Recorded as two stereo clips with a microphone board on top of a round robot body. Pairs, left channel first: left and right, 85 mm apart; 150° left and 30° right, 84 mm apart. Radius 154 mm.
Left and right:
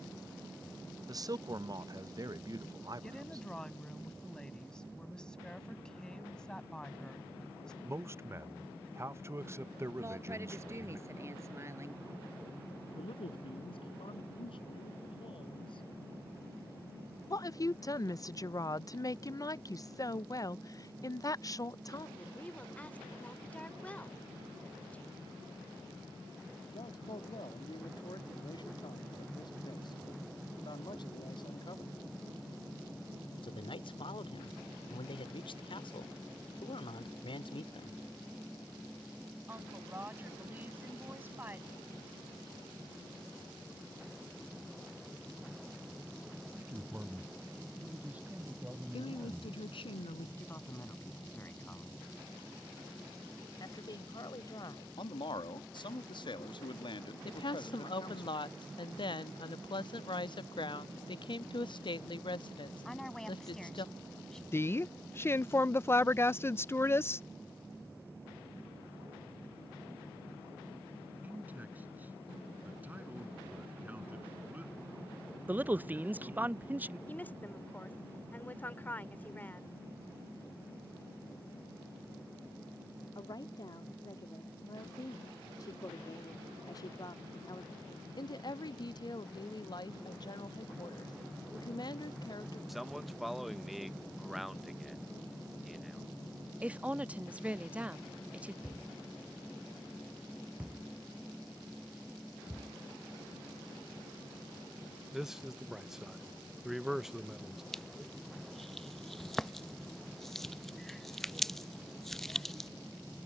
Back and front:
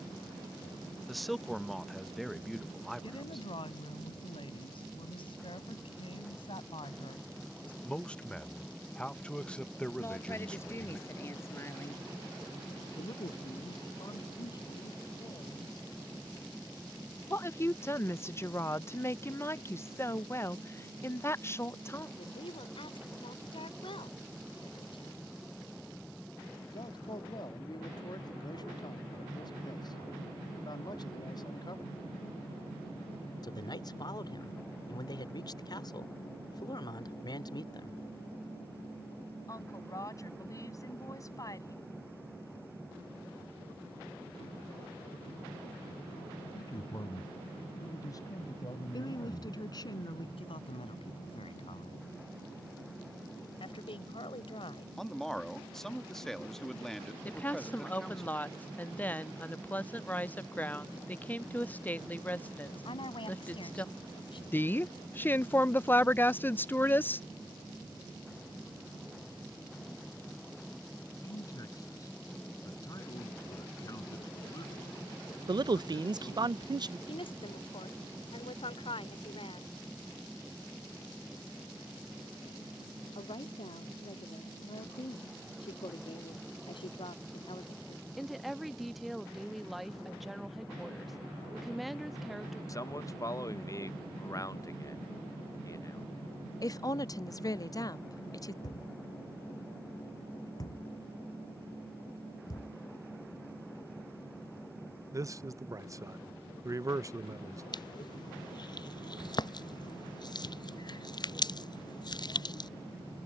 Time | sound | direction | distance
1.1 | a man speaking | 120° right | ?
3.0 | a woman speaking | 170° left | ?
7.8 | a man speaking | 135° right | ?
10.0 | a woman speaking | 150° right | ?
13.0 | a man speaking | 105° left | ?
17.3 | a woman speaking | 105° left | ?
22.2 | a woman speaking | 165° left | ?
26.7 | a man speaking | 115° left | ?
33.4 | a man speaking | 110° left | ?
39.5 | a woman speaking | 160° right | ?
46.4 | a man speaking | 165° right | ?
48.9 | a woman speaking | 110° left | ?
50.4 | a man speaking | 155° left | ?
53.6 | a woman speaking | 130° left | ?
55.0 | a man speaking | 65° left | ?
57.2 | a woman speaking | 80° left | ?
62.9 | a woman speaking | 175° left | ?
64.5 | a woman speaking | 110° left | ?
71.2 | a man speaking | 160° right | ?
75.5 | a man speaking | 25° right | ?
77.1 | a woman speaking | 160° left | ?
83.2 | a woman speaking | 135° left | ?
88.2 | a woman speaking | 60° left | ?
92.7 | a man speaking | straight behind | ?
96.6 | a woman speaking | 165° right | ?
98.6 | a thud | 165° right | ?
105.1 | a man speaking | 5° right | ?
107.7 | crushing | 175° left | ?